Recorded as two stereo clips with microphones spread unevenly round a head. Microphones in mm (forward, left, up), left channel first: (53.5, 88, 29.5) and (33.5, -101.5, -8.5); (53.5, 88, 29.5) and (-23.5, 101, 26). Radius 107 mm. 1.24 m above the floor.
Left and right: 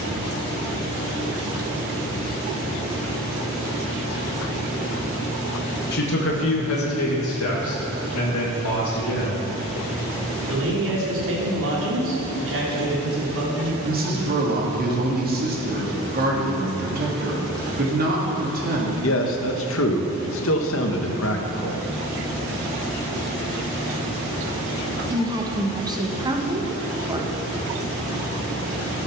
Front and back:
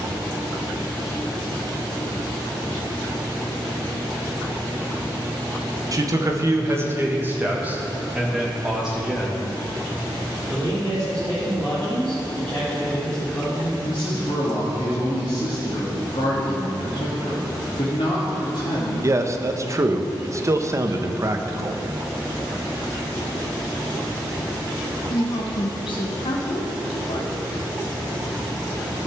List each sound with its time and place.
5.9 s a man speaking: 135° left, 1.5 m; by 9.4 s 80° left, 2.5 m
10.5 s a man speaking: 95° right, 3.5 m
13.8 s a man speaking: 60° right, 3 m
19.0 s a man speaking: 120° left, 1.1 m
25.1 s a woman speaking: 30° right, 1.6 m